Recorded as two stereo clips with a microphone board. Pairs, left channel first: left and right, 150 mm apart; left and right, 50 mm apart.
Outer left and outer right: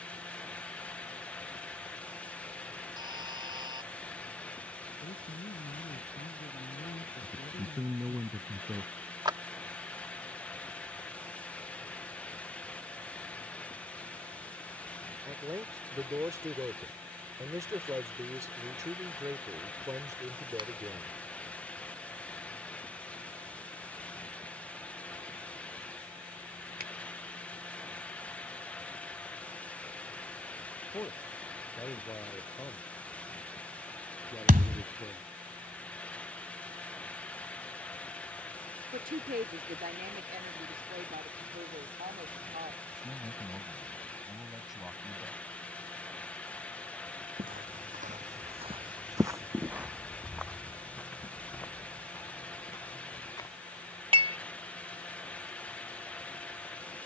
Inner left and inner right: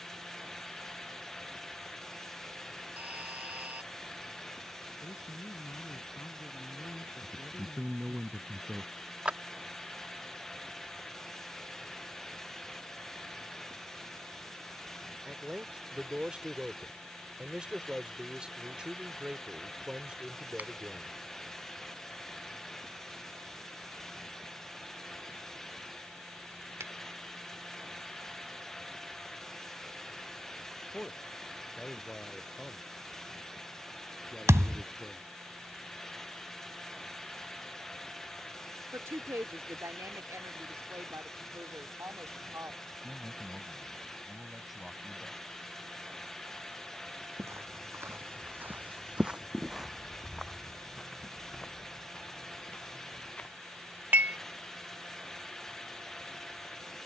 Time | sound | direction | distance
3.0 | a buzzer | 30° right (ahead or behind) | ?
5.0 | a man speaking | 85° left | ?
7.2 | a man speaking | 10° right (ahead or behind) | ?
9.2 | a clap | 25° right (ahead or behind) | ?
15.2 | a man speaking | 20° right (ahead or behind) | ?
20.6 | a finger snap | 35° right (ahead or behind) | ?
26.8 | a finger snap | 75° right (ahead or behind) | ?
30.9 | a man speaking | 20° left (ahead or behind) | ?
34.5 | a thud | 75° right (ahead or behind) | ?
38.9 | a woman speaking | 70° right (ahead or behind) | ?
42.9 | a man speaking | centre (ahead or behind) | ?
47.4 | footsteps | 70° right (ahead or behind) | ?
54.1 | dishes clattering | 40° right (ahead or behind) | ?